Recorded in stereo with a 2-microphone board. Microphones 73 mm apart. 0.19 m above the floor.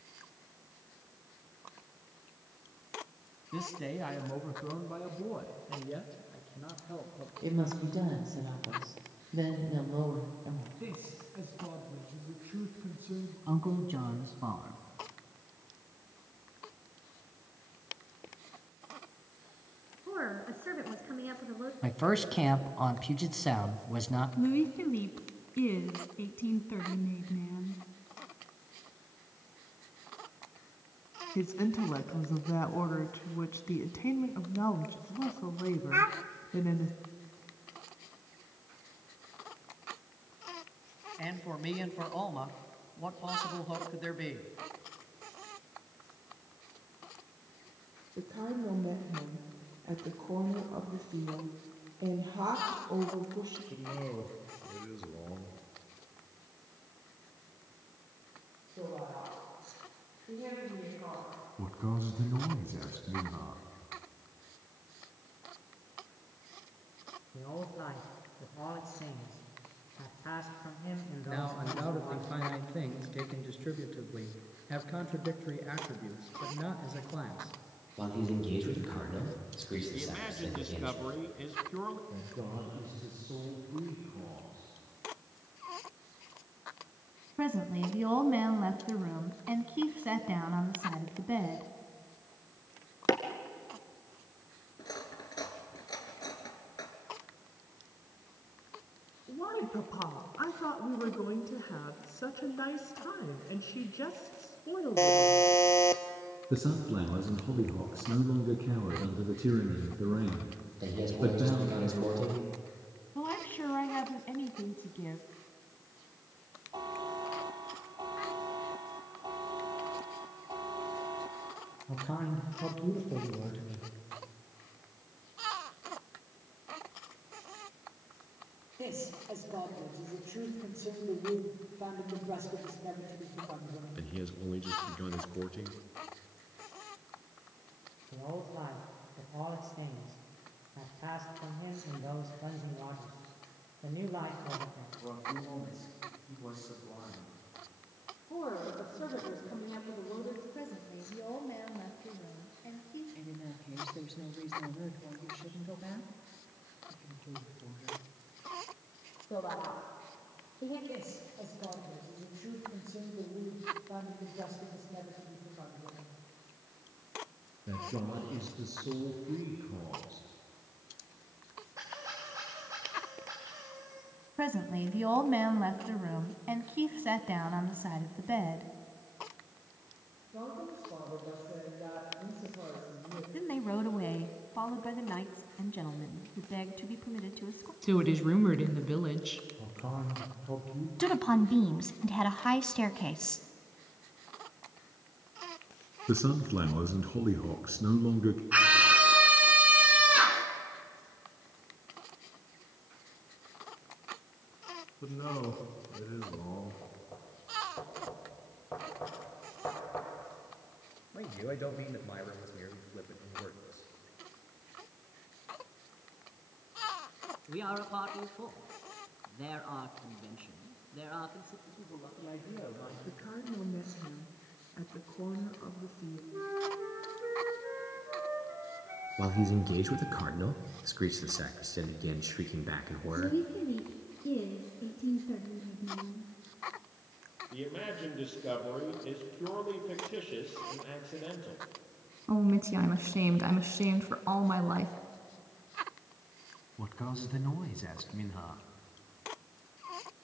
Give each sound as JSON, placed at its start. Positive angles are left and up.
{"t": 3.5, "sound": "a man speaking", "side_deg": 0, "distance_m": 1.1}
{"t": 7.4, "sound": "a woman speaking", "side_deg": -70, "distance_m": 4.0}
{"t": 10.8, "sound": "a man speaking", "side_deg": -30, "distance_m": 2.5}
{"t": 13.5, "sound": "a man speaking", "side_deg": -35, "distance_m": 1.4}
{"t": 20.1, "sound": "a woman speaking", "side_deg": -30, "distance_m": 2.5}
{"t": 21.8, "sound": "a man speaking", "side_deg": 0, "distance_m": 1.2}
{"t": 24.4, "sound": "a woman speaking", "side_deg": 30, "distance_m": 1.4}
{"t": 31.4, "sound": "a woman speaking", "side_deg": 40, "distance_m": 1.3}
{"t": 35.9, "sound": "a child speaking", "side_deg": -40, "distance_m": 1.1}
{"t": 41.2, "sound": "a man speaking", "side_deg": 0, "distance_m": 1.4}
{"t": 48.2, "sound": "a woman speaking", "side_deg": -65, "distance_m": 4.5}
{"t": 53.7, "sound": "a man speaking", "side_deg": 0, "distance_m": 2.5}
{"t": 58.8, "sound": "a woman speaking", "side_deg": -50, "distance_m": 9.5}
{"t": 61.6, "sound": "a man speaking", "side_deg": -35, "distance_m": 1.9}
{"t": 67.3, "sound": "a man speaking", "side_deg": 50, "distance_m": 3.0}
{"t": 71.3, "sound": "a man speaking", "side_deg": -10, "distance_m": 3.5}
{"t": 78.0, "sound": "a man speaking", "side_deg": -10, "distance_m": 8.0}
{"t": 79.9, "sound": "a man speaking", "side_deg": -5, "distance_m": 1.6}
{"t": 82.1, "sound": "a man speaking", "side_deg": -50, "distance_m": 5.5}
{"t": 87.4, "sound": "a woman speaking", "side_deg": -25, "distance_m": 1.3}
{"t": 93.1, "sound": "chopping", "side_deg": 60, "distance_m": 1.5}
{"t": 94.8, "sound": "cutlery clinking", "side_deg": 65, "distance_m": 2.0}
{"t": 99.3, "sound": "a woman speaking", "side_deg": 50, "distance_m": 2.0}
{"t": 105.0, "sound": "a buzzer", "side_deg": 40, "distance_m": 1.3}
{"t": 106.5, "sound": "a man speaking", "side_deg": -45, "distance_m": 2.5}
{"t": 110.8, "sound": "a man speaking", "side_deg": -70, "distance_m": 9.5}
{"t": 113.2, "sound": "a woman speaking", "side_deg": 30, "distance_m": 1.2}
{"t": 116.7, "sound": "a buzzer", "side_deg": -80, "distance_m": 1.4}
{"t": 121.9, "sound": "a man speaking", "side_deg": 5, "distance_m": 4.5}
{"t": 128.8, "sound": "a man speaking", "side_deg": -40, "distance_m": 5.5}
{"t": 133.9, "sound": "a man speaking", "side_deg": 15, "distance_m": 2.0}
{"t": 138.1, "sound": "a man speaking", "side_deg": -60, "distance_m": 4.0}
{"t": 145.0, "sound": "a man speaking", "side_deg": 0, "distance_m": 10.0}
{"t": 148.3, "sound": "a woman speaking", "side_deg": 75, "distance_m": 7.0}
{"t": 150.6, "sound": "a woman speaking", "side_deg": 40, "distance_m": 3.5}
{"t": 153.2, "sound": "a woman speaking", "side_deg": 0, "distance_m": 3.5}
{"t": 159.3, "sound": "a woman speaking", "side_deg": 60, "distance_m": 7.0}
{"t": 160.9, "sound": "a man speaking", "side_deg": -45, "distance_m": 7.0}
{"t": 167.7, "sound": "a man speaking", "side_deg": -55, "distance_m": 3.0}
{"t": 171.8, "sound": "a squeak", "side_deg": -50, "distance_m": 6.5}
{"t": 174.4, "sound": "a woman speaking", "side_deg": -30, "distance_m": 1.4}
{"t": 180.3, "sound": "a woman speaking", "side_deg": -40, "distance_m": 5.0}
{"t": 183.3, "sound": "a woman speaking", "side_deg": 25, "distance_m": 1.2}
{"t": 187.8, "sound": "a woman speaking", "side_deg": 0, "distance_m": 1.3}
{"t": 189.6, "sound": "a man speaking", "side_deg": -25, "distance_m": 5.0}
{"t": 191.0, "sound": "a woman speaking", "side_deg": 10, "distance_m": 1.0}
{"t": 196.1, "sound": "a man speaking", "side_deg": -40, "distance_m": 1.8}
{"t": 198.5, "sound": "a scream", "side_deg": -20, "distance_m": 2.5}
{"t": 205.0, "sound": "a man speaking", "side_deg": 50, "distance_m": 2.5}
{"t": 206.8, "sound": "knocking", "side_deg": 25, "distance_m": 5.5}
{"t": 211.1, "sound": "a man speaking", "side_deg": 45, "distance_m": 3.0}
{"t": 217.5, "sound": "a man speaking", "side_deg": -15, "distance_m": 1.7}
{"t": 221.7, "sound": "a man speaking", "side_deg": 70, "distance_m": 5.5}
{"t": 223.1, "sound": "a woman speaking", "side_deg": 45, "distance_m": 2.5}
{"t": 226.3, "sound": "a flute", "side_deg": -35, "distance_m": 3.0}
{"t": 229.2, "sound": "a man speaking", "side_deg": -60, "distance_m": 1.9}
{"t": 233.2, "sound": "a woman speaking", "side_deg": 45, "distance_m": 2.5}
{"t": 237.5, "sound": "a man speaking", "side_deg": -10, "distance_m": 5.0}
{"t": 242.3, "sound": "a woman speaking", "side_deg": -40, "distance_m": 1.6}
{"t": 246.8, "sound": "a man speaking", "side_deg": 15, "distance_m": 1.5}